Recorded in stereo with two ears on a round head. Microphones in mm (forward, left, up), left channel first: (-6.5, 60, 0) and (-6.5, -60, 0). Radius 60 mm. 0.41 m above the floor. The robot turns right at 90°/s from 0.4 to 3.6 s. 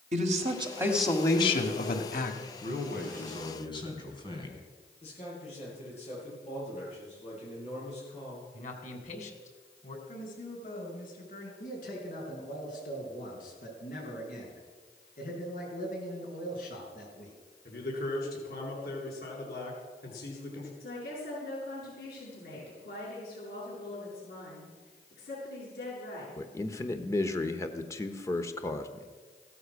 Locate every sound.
0.1 s a man speaking: 55° right, 2 m; by 2.4 s 125° left, 2 m
2.6 s a man speaking: 55° left, 4 m; by 4.6 s 145° left, 4 m
5.0 s a man speaking: 50° left (ahead or behind), 9 m
8.5 s a man speaking: 55° left (ahead or behind), 3 m
10.1 s a woman speaking: 60° left (ahead or behind), 5.5 m
11.6 s a man speaking: 65° left (ahead or behind), 6 m
17.6 s a man speaking: 75° left (ahead or behind), 6.5 m
20.8 s a woman speaking: 75° left (ahead or behind), 7.5 m
26.4 s a man speaking: 20° left (ahead or behind), 0.9 m